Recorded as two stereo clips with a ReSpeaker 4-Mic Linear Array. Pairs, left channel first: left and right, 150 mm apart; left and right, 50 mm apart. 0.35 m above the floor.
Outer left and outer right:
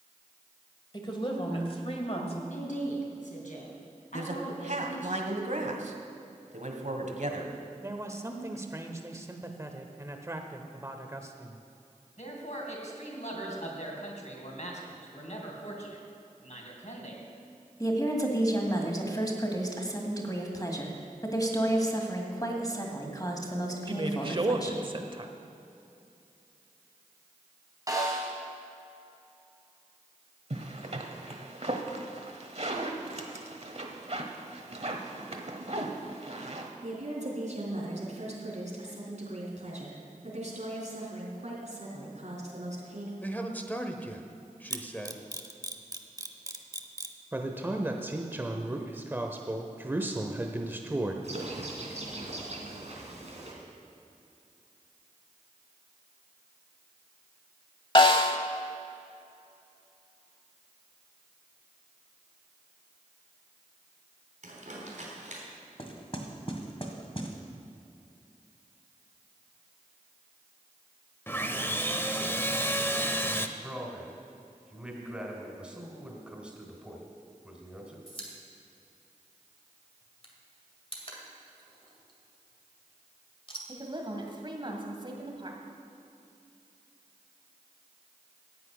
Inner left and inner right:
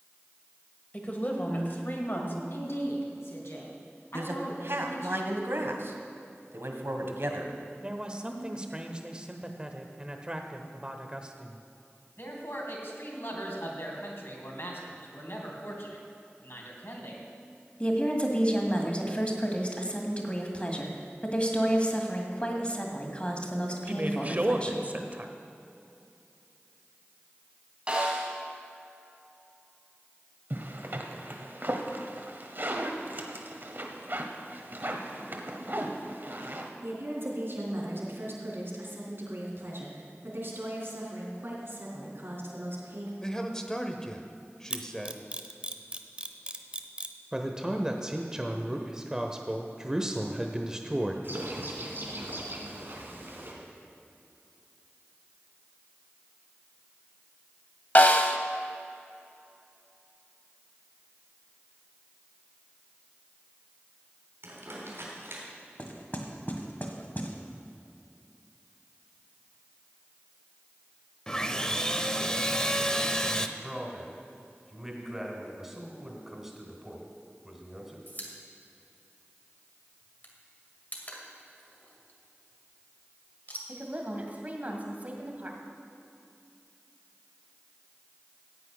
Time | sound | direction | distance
0.9 | a woman speaking | 35° left (ahead or behind) | 1.7 m
2.5 | a woman speaking | 65° left (ahead or behind) | 3.5 m
4.1 | a man speaking | 60° right (ahead or behind) | 1.8 m
7.8 | a man speaking | 20° right (ahead or behind) | 1.1 m
12.2 | a man speaking | 60° left (ahead or behind) | 2.5 m
17.8 | a woman speaking | 25° left (ahead or behind) | 1.9 m
23.9 | a woman speaking | 40° right (ahead or behind) | 1.0 m
27.9 | a snare drum | 25° right (ahead or behind) | 3 m
30.5 | a zipper | 50° right (ahead or behind) | 1.2 m
36.8 | a woman speaking | 60° right (ahead or behind) | 3.5 m
43.2 | a man speaking | 10° left (ahead or behind) | 1.0 m
44.7 | a camera shutter | 25° right (ahead or behind) | 0.8 m
47.3 | a man speaking | 15° right (ahead or behind) | 0.9 m
51.2 | a bird | 55° right (ahead or behind) | 2.5 m
58.0 | a snare drum | 35° left (ahead or behind) | 0.8 m
64.4 | crumpling | 60° right (ahead or behind) | 3.5 m
65.8 | knocking | 45° left (ahead or behind) | 1.5 m
71.3 | sawing | 15° left (ahead or behind) | 0.6 m
73.6 | a man speaking | 5° right (ahead or behind) | 1.9 m
78.1 | a pop | 40° left (ahead or behind) | 2.0 m
83.7 | a woman speaking | 35° right (ahead or behind) | 2 m